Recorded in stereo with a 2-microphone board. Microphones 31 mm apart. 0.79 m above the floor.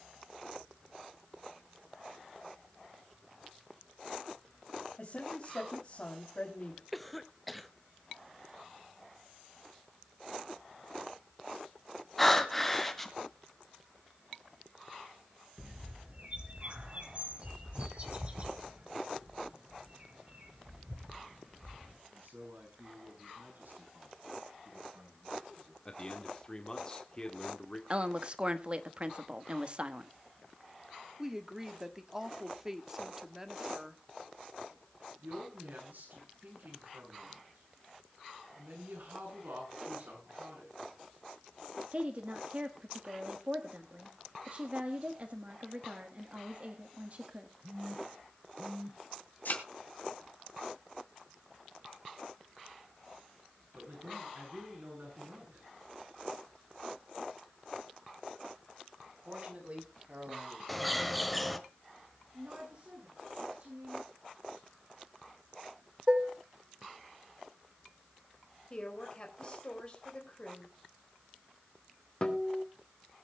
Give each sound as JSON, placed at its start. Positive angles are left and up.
{"t": 5.0, "sound": "a woman speaking", "side_deg": 40, "distance_m": 4.0}
{"t": 6.9, "sound": "a cough", "side_deg": 0, "distance_m": 0.9}
{"t": 12.2, "sound": "breathing", "side_deg": 10, "distance_m": 1.5}
{"t": 15.6, "sound": "a bird", "side_deg": -40, "distance_m": 2.5}
{"t": 22.1, "sound": "a man speaking", "side_deg": -80, "distance_m": 6.5}
{"t": 25.9, "sound": "a man speaking", "side_deg": 25, "distance_m": 1.6}
{"t": 27.9, "sound": "a woman speaking", "side_deg": -35, "distance_m": 1.2}
{"t": 31.2, "sound": "a woman speaking", "side_deg": -15, "distance_m": 1.4}
{"t": 35.2, "sound": "a woman speaking", "side_deg": -75, "distance_m": 8.5}
{"t": 41.9, "sound": "a woman speaking", "side_deg": -45, "distance_m": 1.6}
{"t": 47.6, "sound": "a phone buzzing", "side_deg": -75, "distance_m": 8.0}
{"t": 49.5, "sound": "a thud", "side_deg": 70, "distance_m": 2.5}
{"t": 53.7, "sound": "a man speaking", "side_deg": -75, "distance_m": 8.0}
{"t": 59.2, "sound": "a man speaking", "side_deg": -50, "distance_m": 7.0}
{"t": 60.7, "sound": "a bird", "side_deg": 0, "distance_m": 1.3}
{"t": 62.3, "sound": "a woman speaking", "side_deg": -70, "distance_m": 8.0}
{"t": 66.1, "sound": "dishes clattering", "side_deg": -40, "distance_m": 1.8}
{"t": 68.7, "sound": "a woman speaking", "side_deg": 30, "distance_m": 4.0}
{"t": 72.2, "sound": "a guitar", "side_deg": 25, "distance_m": 2.0}